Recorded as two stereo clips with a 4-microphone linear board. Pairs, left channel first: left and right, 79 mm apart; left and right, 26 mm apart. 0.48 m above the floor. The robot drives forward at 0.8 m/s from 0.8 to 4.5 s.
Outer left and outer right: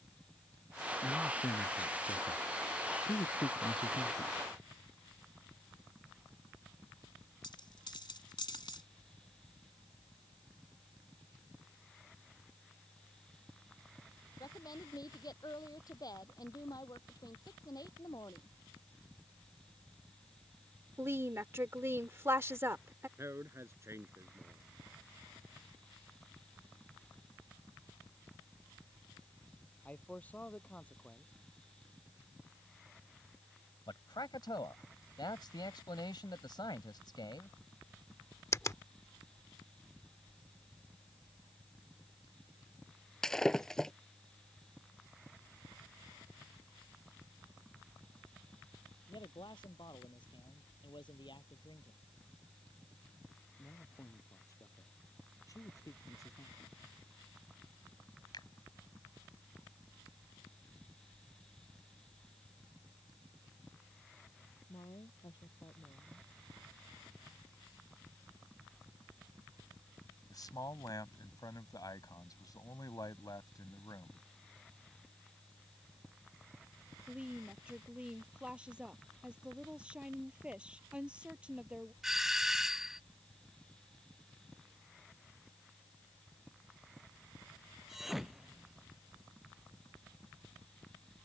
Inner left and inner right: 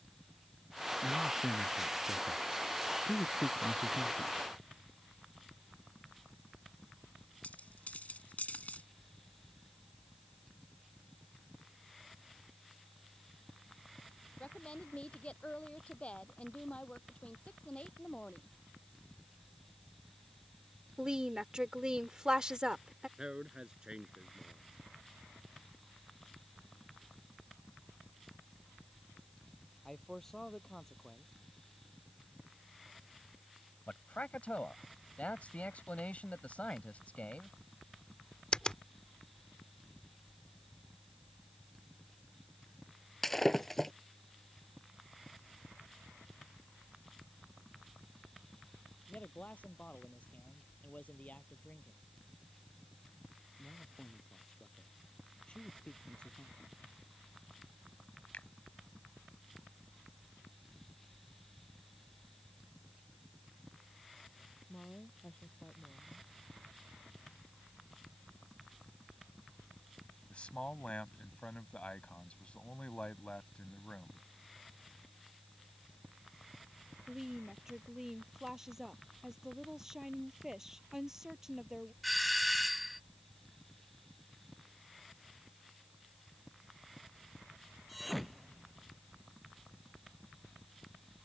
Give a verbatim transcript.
Recommended me to get earlier to bed and do my work between six and eight in the morning. Gleam after gleam flashes up. Toad has changed his mind. I foresaw the consequence. But Krakatoa, that's the explanation that the scientists gave. He had a glass and bottle in his hand and was in the act of drinking. Now a pointed thought struck her. She would speak to Missus Hopkins. Molly, I shall start mowing. The small lamp in front of the icons was the only light left in the room. Gleam after gleam flashes up as the little shining fish, uncertain of their...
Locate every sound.
1.0 s a man speaking: 70° left (ahead or behind); by 4.3 s 80° left
7.4 s a dropped coin: 80° left
14.4 s a woman speaking: 55° left (ahead or behind)
21.0 s a woman speaking: 35° right (ahead or behind)
23.2 s a man speaking: 35° right (ahead or behind)
29.9 s a man speaking: 20° left (ahead or behind)
33.9 s a man speaking: 70° left (ahead or behind)
38.5 s a finger snap: 40° left (ahead or behind)
43.2 s breaking glass: 10° left (ahead or behind)
49.1 s a man speaking: 85° left
53.6 s a man speaking: 45° left (ahead or behind)
58.3 s a finger snap: 70° left (ahead or behind)
64.7 s a woman speaking: 85° left
70.3 s a man speaking: 55° left (ahead or behind)
77.1 s a woman speaking: 15° right (ahead or behind)
82.0 s a doorbell: 5° right (ahead or behind)
87.9 s a thud: centre (ahead or behind)